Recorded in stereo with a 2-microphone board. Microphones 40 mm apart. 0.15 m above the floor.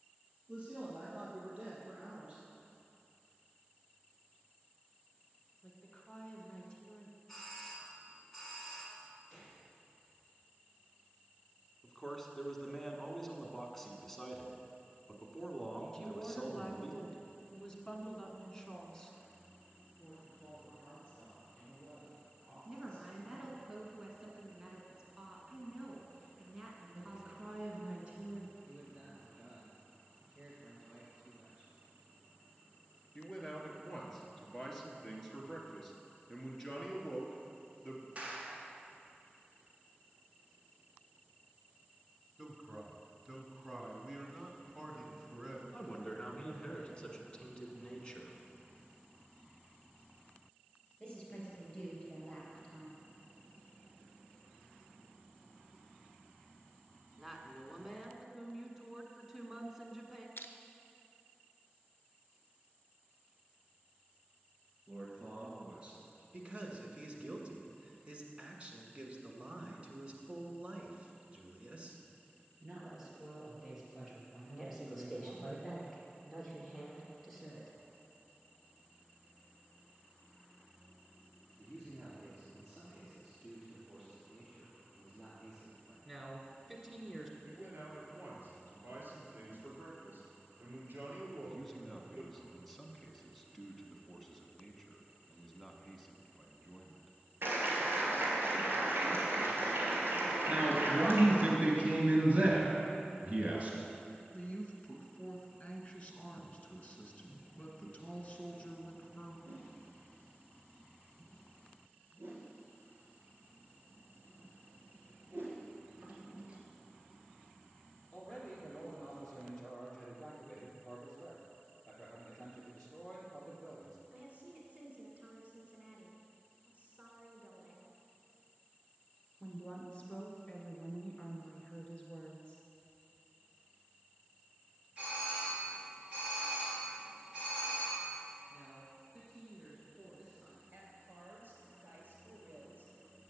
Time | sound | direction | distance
0.5 | a woman speaking | 30° right (ahead or behind) | 3.5 m
5.6 | a woman speaking | 25° left (ahead or behind) | 1.4 m
7.3 | a doorbell | 10° left (ahead or behind) | 2.0 m
9.3 | a gunshot | 5° right (ahead or behind) | 4 m
11.8 | a man speaking | 10° left (ahead or behind) | 1.1 m
15.9 | a woman speaking | 20° left (ahead or behind) | 1.3 m
20.0 | a woman speaking | 20° left (ahead or behind) | 2.5 m
22.6 | a woman speaking | 15° right (ahead or behind) | 1.4 m
26.9 | a woman speaking | 25° right (ahead or behind) | 1.9 m
28.6 | a man speaking | 25° right (ahead or behind) | 2.5 m
33.1 | a man speaking | 10° left (ahead or behind) | 1.8 m
38.1 | a clap | 35° right (ahead or behind) | 1.7 m
42.4 | a man speaking | 15° right (ahead or behind) | 1.3 m
45.7 | a man speaking | 30° left (ahead or behind) | 1.2 m
51.0 | a woman speaking | 25° left (ahead or behind) | 3 m
57.2 | a woman speaking | 10° right (ahead or behind) | 1.1 m
60.4 | crushing | 65° left (ahead or behind) | 0.6 m
64.9 | a man speaking | 20° right (ahead or behind) | 2.5 m
66.3 | a man speaking | 30° right (ahead or behind) | 1.3 m
72.6 | a man speaking | 10° right (ahead or behind) | 3 m
74.6 | a woman speaking | centre (ahead or behind) | 2.5 m
81.6 | a man speaking | centre (ahead or behind) | 3 m
86.0 | a man speaking | 10° right (ahead or behind) | 1.4 m
87.5 | a man speaking | 55° right (ahead or behind) | 3 m
91.4 | a man speaking | 5° left (ahead or behind) | 1.1 m
97.4 | a clap | 65° right (ahead or behind) | 2.5 m
100.5 | a man speaking | 35° right (ahead or behind) | 1.7 m
104.3 | a man speaking | 35° left (ahead or behind) | 1.8 m
109.5 | a whoosh | 65° right (ahead or behind) | 3.5 m
115.9 | a drawer | 25° right (ahead or behind) | 1.5 m
118.1 | a man speaking | 15° left (ahead or behind) | 2.5 m
124.1 | a woman speaking | 35° right (ahead or behind) | 1.9 m
129.4 | a woman speaking | 30° left (ahead or behind) | 1.7 m
135.0 | a doorbell | 25° right (ahead or behind) | 3.5 m
138.5 | a man speaking | 20° right (ahead or behind) | 1.7 m
140.7 | a woman speaking | 60° right (ahead or behind) | 2.5 m